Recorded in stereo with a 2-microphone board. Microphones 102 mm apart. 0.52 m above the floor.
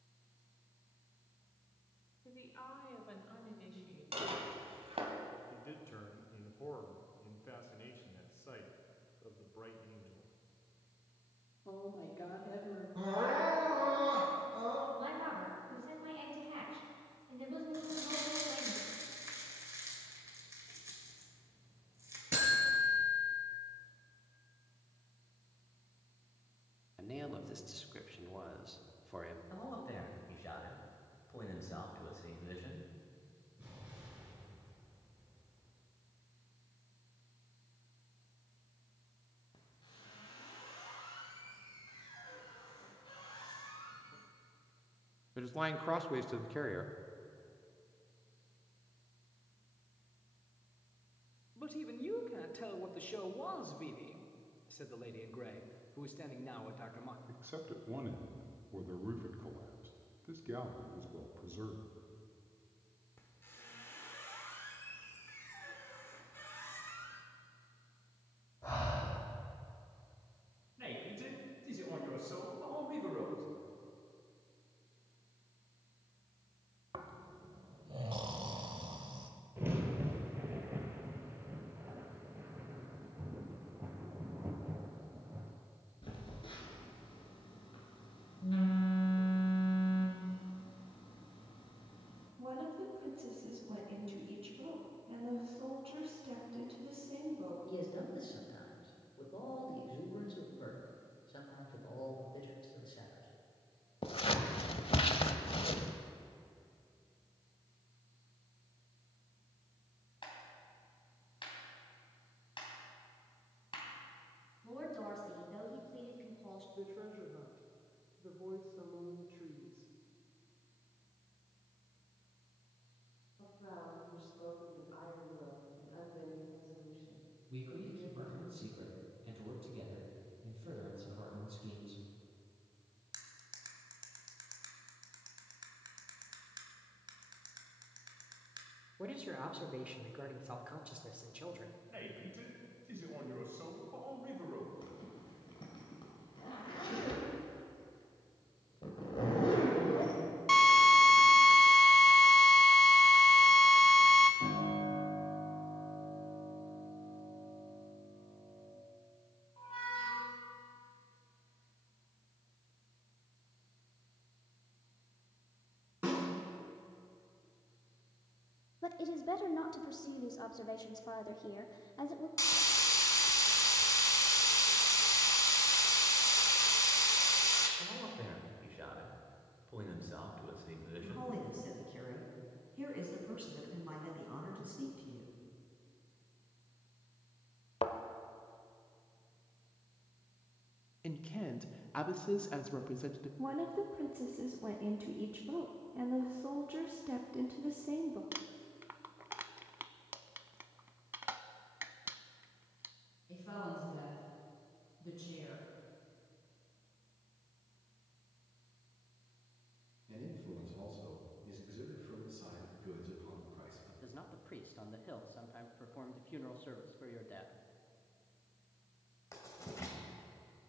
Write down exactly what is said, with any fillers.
To the eye of an uninitiated. It did turn in horror and fascination at sight of the bright angel. Oh my god, Edward. My mother, who sent my egg to hatch, enables me to know many languages. Nail of this description was, for him, "Have a look there," he shouted, pulling himself to a sitting position. It is lying crossways to the carrier. "But even you can't tell what the show was, Vivi," said the lady in gray, who was standing now at Doctor Mott. "Except at one end, where the roof had collapsed, this gallery was well preserved." "Hey, Peter, is it on your soul or on River Road?" One of the princesses went into each boat, and the soldier stepped into the same boat. He has done this sometimes, with all the exuberance of birth, sometimes with all the bitterness of severity. Lord Darcy, though he pleaded compulsion..." The treasure hunt. The voice among the trees. A frown which spoke of an iron will and unbending resolution. "We agreed to keep our hunt secret, and to work together in furtherance of our own schemes." What is your observation regarding self-consciousness in children? "Hey, Peter, is it on your soul or on River Road?" But it is better not to pursue these observations farther here, as it will... "Have a look there," he shouted, pulling himself to a sitting position. "Your Holiness," said the curate, "here is the person of whom I had the honor to speak to you." In Kent, abbesses as representative... One of the princesses went into each boat, and the soldier stepped into the same boat. A felon's death. The chair. An influence also is exerted from the side of goods upon the price of... Does not the priest on the hill sometimes perform the funeral service for your death?"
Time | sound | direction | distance
2.2 | a woman speaking | 35° left (ahead or behind) | 1.5 m
4.1 | dishes clattering | 80° right | 2 m
5.5 | a man speaking | 25° left (ahead or behind) | 1.1 m
11.7 | a woman speaking | 30° left (ahead or behind) | 1.4 m
12.9 | crying | 50° right (ahead or behind) | 5.5 m
15.0 | a woman speaking | 75° right (ahead or behind) | 5 m
17.7 | crumpling | 25° right (ahead or behind) | 3 m
22.3 | a buzzer | 25° right (ahead or behind) | 5.5 m
27.0 | a man speaking | 5° right (ahead or behind) | 1.1 m
29.5 | a man speaking | 30° left (ahead or behind) | 2.5 m
33.6 | an explosion | 20° right (ahead or behind) | 6.5 m
39.5 | a squeak | 50° left (ahead or behind) | 2 m
45.4 | a man speaking | centre (ahead or behind) | 0.7 m
51.6 | a man speaking | 15° left (ahead or behind) | 1.1 m
57.3 | a man speaking | 20° right (ahead or behind) | 1.3 m
63.2 | a squeak | 25° left (ahead or behind) | 1.1 m
68.6 | breathing | 30° left (ahead or behind) | 5.5 m
70.8 | a man speaking | 25° right (ahead or behind) | 5 m
76.9 | snoring | 55° right (ahead or behind) | 1.1 m
79.6 | a crack | 25° right (ahead or behind) | 1.7 m
86.0 | a phone buzzing | 55° left (ahead or behind) | 2.5 m
92.4 | a woman speaking | 70° right (ahead or behind) | 5 m
97.7 | a man speaking | 55° left (ahead or behind) | 2 m
104.0 | scissors | 65° left (ahead or behind) | 0.8 m
110.2 | a clap | 55° left (ahead or behind) | 3 m
114.6 | a woman speaking | 5° left (ahead or behind) | 4 m
116.8 | a woman speaking | 25° right (ahead or behind) | 1.1 m
123.4 | a woman speaking | 80° left | 5.5 m
127.5 | a man speaking | 70° right (ahead or behind) | 5 m
133.1 | cutlery clinking | 45° right (ahead or behind) | 1.6 m
139.0 | a man speaking | 10° right (ahead or behind) | 1.1 m
141.9 | a man speaking | 20° right (ahead or behind) | 3 m
144.8 | a zipper | 55° left (ahead or behind) | 2.5 m
150.5 | a drill | 5° left (ahead or behind) | 1.2 m
154.4 | a piano | 5° left (ahead or behind) | 3.5 m
159.6 | a squeak | 65° left (ahead or behind) | 2.5 m
166.0 | a snare drum | 20° right (ahead or behind) | 5 m
168.8 | a woman speaking | 40° left (ahead or behind) | 0.9 m
172.4 | frying | 35° left (ahead or behind) | 1.4 m
177.8 | a man speaking | 15° right (ahead or behind) | 2 m
181.0 | a woman speaking | 15° right (ahead or behind) | 4.5 m
187.8 | a thud | 80° left | 0.8 m
191.0 | a woman speaking | 10° left (ahead or behind) | 0.7 m
193.4 | a woman speaking | 20° right (ahead or behind) | 0.9 m
198.3 | crumpling | 20° right (ahead or behind) | 0.5 m
203.3 | a woman speaking | 35° left (ahead or behind) | 5 m
210.1 | a man speaking | 70° right (ahead or behind) | 6 m
214.0 | a man speaking | 20° left (ahead or behind) | 0.9 m
219.3 | writing | 30° left (ahead or behind) | 2.5 m